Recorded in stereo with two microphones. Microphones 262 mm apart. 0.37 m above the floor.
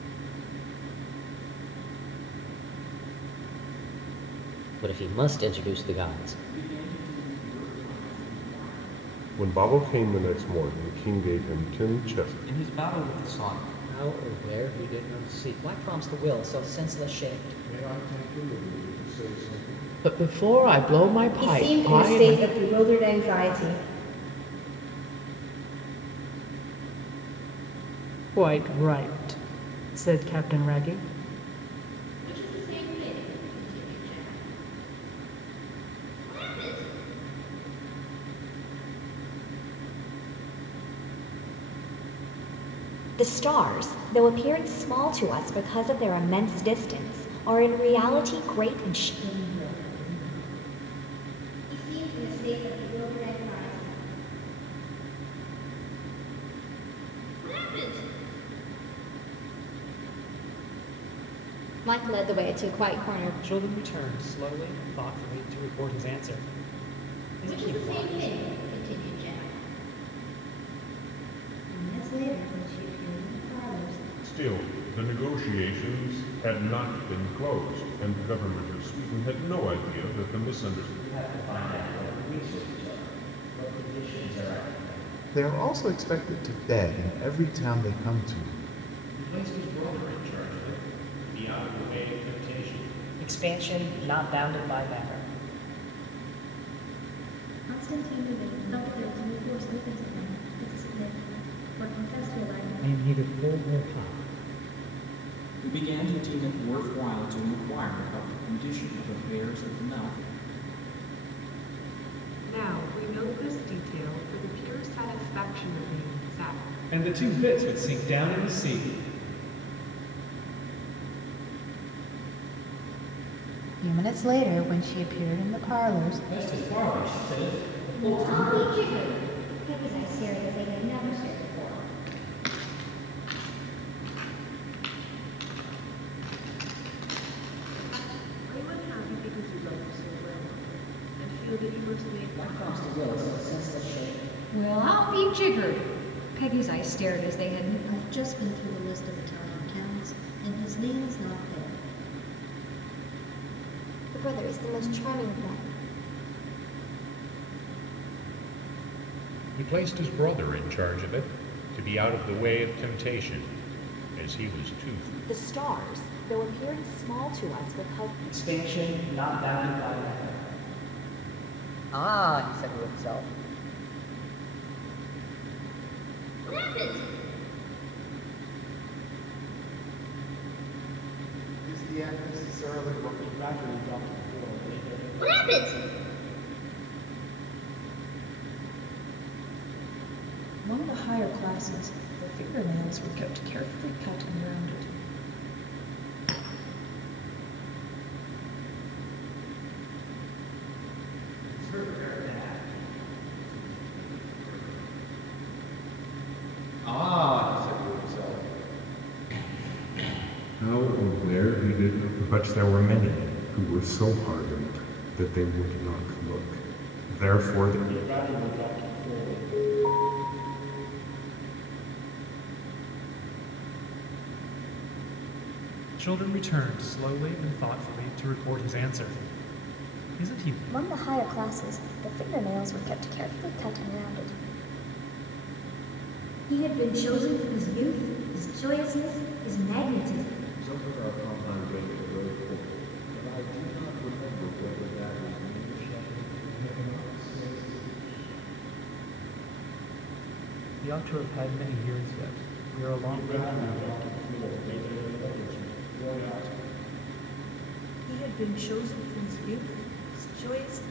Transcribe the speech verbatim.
What if he must introduce the gods? When Babo came the next morning, the king gave him ten chessmen. In his battle with the sun, how or where he did not see. Why prompts the will so senseless shaped? May I take the liberty to say something? But before I blow my pipe, he seemed in a state of bewildered anxiety. Quite right, said Captain Wragge. Which is the same thing, continued Jack. What is it? The stars, though appearing small to us because of their immense distance, are in reality great and sh- He seemed in a state of bewildered anxiety. What happened? Mike led the way to a quiet corner. Sheldon returned slowly and thoughtfully to report his answer. Isn't Which is the same thing, continued Jack. Minutes later, when she appeared in the parlors. Still, the negotiations had not been closed, and the government of Sweden had no idea that the misunderstanding. We have to find out what it means with each other. What conditions are at play. They are also expected to beg in every town they come to. He placed his brother in charge of it, to be out of the way of temptation. Expansion not bounded by matter. Constantine Weaver felt that there was no course open to him but to submit, or confess to a lack of. I am neither cold nor hot. He began to deem it worthwhile to inquire about the condition of affairs at the Malfi. Now, we note this detail for the pure satisfaction of being exact. And the two bits would sink down in the sea. A few minutes later, when she appeared in the parlors. Just as far, she says. Molly jiggered. It was as serious as they had never stared before. Are you unhappy because you love her so very much, and feel that you must make... Why prompts the will so senseless shaped? Well, I'll be jiggered. Peggy's eyes stared as they had... I've just been through the list of Italian counts, and his name's not there. Your brother is the most charming of men. He placed his brother in charge of it, to be out of the way of temptation, as he was too. The stars, though appearing small to us because... Expansion not bounded by matter. Ah, he said to himself. What happened? Is the end necessarily what was gradually dropped to the floor, David? What happened? Among the higher classes, their fingernails were kept carefully cut and rounded. He's hurt very badly, continued David hurriedly. Ah, he said to himself. How or where he did not. But there were many who were so hardened that they would not look. Therefore, they gradually dropped to the floor, David. Sheldon returned slowly and thoughtfully to report his answer. Isn't he? Among the higher classes, their fingernails were kept carefully cut and rounded. He had been chosen for his youth, his joyousness, his magnetism. Somewhere upon my record wrote Corporal, but I do not remember whether that is in English letter. I have not the slightest intention. He ought to have had many years yet. We are a long way from the drop to the floor. Made their way upwards, worn out. He had been chosen for his youth, his joyous.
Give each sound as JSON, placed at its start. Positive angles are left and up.
{"t": 4.8, "sound": "a man speaking", "side_deg": -25, "distance_m": 0.9}
{"t": 6.4, "sound": "a man speaking", "side_deg": -40, "distance_m": 8.5}
{"t": 9.4, "sound": "a man speaking", "side_deg": -20, "distance_m": 0.8}
{"t": 12.5, "sound": "a man speaking", "side_deg": 20, "distance_m": 3.0}
{"t": 13.9, "sound": "a man speaking", "side_deg": -20, "distance_m": 1.2}
{"t": 15.6, "sound": "a man speaking", "side_deg": -25, "distance_m": 1.0}
{"t": 17.7, "sound": "a man speaking", "side_deg": -15, "distance_m": 4.5}
{"t": 20.0, "sound": "a woman speaking", "side_deg": -30, "distance_m": 1.1}
{"t": 21.4, "sound": "a woman speaking", "side_deg": -30, "distance_m": 1.3}
{"t": 28.4, "sound": "a woman speaking", "side_deg": 0, "distance_m": 0.9}
{"t": 32.2, "sound": "a woman speaking", "side_deg": -55, "distance_m": 10.0}
{"t": 36.3, "sound": "a woman speaking", "side_deg": -5, "distance_m": 10.0}
{"t": 43.2, "sound": "a woman speaking", "side_deg": 20, "distance_m": 1.2}
{"t": 49.2, "sound": "a woman speaking", "side_deg": -50, "distance_m": 8.0}
{"t": 51.7, "sound": "a woman speaking", "side_deg": -40, "distance_m": 8.5}
{"t": 57.4, "sound": "a woman speaking", "side_deg": -50, "distance_m": 5.5}
{"t": 61.9, "sound": "a woman speaking", "side_deg": -25, "distance_m": 1.3}
{"t": 63.4, "sound": "a man speaking", "side_deg": 25, "distance_m": 1.6}
{"t": 67.5, "sound": "a woman speaking", "side_deg": -75, "distance_m": 9.0}
{"t": 71.7, "sound": "a woman speaking", "side_deg": 35, "distance_m": 6.0}
{"t": 74.2, "sound": "a man speaking", "side_deg": 15, "distance_m": 1.9}
{"t": 81.0, "sound": "a man speaking", "side_deg": 5, "distance_m": 7.5}
{"t": 85.3, "sound": "a man speaking", "side_deg": 15, "distance_m": 1.2}
{"t": 89.2, "sound": "a man speaking", "side_deg": -70, "distance_m": 8.0}
{"t": 93.2, "sound": "a man speaking", "side_deg": -25, "distance_m": 2.0}
{"t": 97.7, "sound": "a woman speaking", "side_deg": -60, "distance_m": 5.0}
{"t": 102.8, "sound": "a man speaking", "side_deg": -45, "distance_m": 1.1}
{"t": 105.6, "sound": "a man speaking", "side_deg": 20, "distance_m": 6.5}
{"t": 112.5, "sound": "a woman speaking", "side_deg": 70, "distance_m": 2.5}
{"t": 116.9, "sound": "a man speaking", "side_deg": -30, "distance_m": 5.5}
{"t": 123.8, "sound": "a woman speaking", "side_deg": -15, "distance_m": 1.6}
{"t": 126.3, "sound": "a man speaking", "side_deg": 30, "distance_m": 6.5}
{"t": 128.0, "sound": "a woman speaking", "side_deg": -35, "distance_m": 6.5}
{"t": 132.1, "sound": "footsteps", "side_deg": -40, "distance_m": 3.0}
{"t": 138.5, "sound": "a woman speaking", "side_deg": -75, "distance_m": 4.0}
{"t": 142.4, "sound": "a man speaking", "side_deg": 25, "distance_m": 6.0}
{"t": 144.5, "sound": "a woman speaking", "side_deg": 60, "distance_m": 2.5}
{"t": 147.9, "sound": "a woman speaking", "side_deg": 20, "distance_m": 4.0}
{"t": 154.1, "sound": "a woman speaking", "side_deg": 15, "distance_m": 1.5}
{"t": 159.6, "sound": "a man speaking", "side_deg": -40, "distance_m": 1.2}
{"t": 165.3, "sound": "a woman speaking", "side_deg": 15, "distance_m": 0.9}
{"t": 168.2, "sound": "a man speaking", "side_deg": -20, "distance_m": 8.0}
{"t": 171.9, "sound": "a man speaking", "side_deg": 10, "distance_m": 1.2}
{"t": 176.4, "sound": "a woman speaking", "side_deg": 10, "distance_m": 5.5}
{"t": 181.7, "sound": "a man speaking", "side_deg": -5, "distance_m": 8.5}
{"t": 183.2, "sound": "a man speaking", "side_deg": -15, "distance_m": 7.0}
{"t": 185.2, "sound": "a woman speaking", "side_deg": -45, "distance_m": 1.8}
{"t": 190.6, "sound": "a woman speaking", "side_deg": -45, "distance_m": 2.0}
{"t": 196.3, "sound": "a clink", "side_deg": -50, "distance_m": 1.6}
{"t": 201.4, "sound": "a man speaking", "side_deg": -60, "distance_m": 6.0}
{"t": 206.8, "sound": "a man speaking", "side_deg": -25, "distance_m": 6.0}
{"t": 209.3, "sound": "sawing", "side_deg": -40, "distance_m": 4.0}
{"t": 210.6, "sound": "a man speaking", "side_deg": 35, "distance_m": 3.0}
{"t": 212.2, "sound": "a man speaking", "side_deg": -10, "distance_m": 3.0}
{"t": 217.9, "sound": "a man speaking", "side_deg": -35, "distance_m": 9.5}
{"t": 219.5, "sound": "an alarm", "side_deg": -25, "distance_m": 5.0}
{"t": 226.0, "sound": "a man speaking", "side_deg": 55, "distance_m": 1.6}
{"t": 230.7, "sound": "a woman speaking", "side_deg": -10, "distance_m": 1.6}
{"t": 236.5, "sound": "a woman speaking", "side_deg": 10, "distance_m": 5.5}
{"t": 240.6, "sound": "a man speaking", "side_deg": 25, "distance_m": 4.5}
{"t": 246.4, "sound": "a man speaking", "side_deg": -70, "distance_m": 5.5}
{"t": 250.8, "sound": "a man speaking", "side_deg": -10, "distance_m": 1.6}
{"t": 253.1, "sound": "a man speaking", "side_deg": 35, "distance_m": 6.5}
{"t": 258.1, "sound": "a woman speaking", "side_deg": 30, "distance_m": 1.6}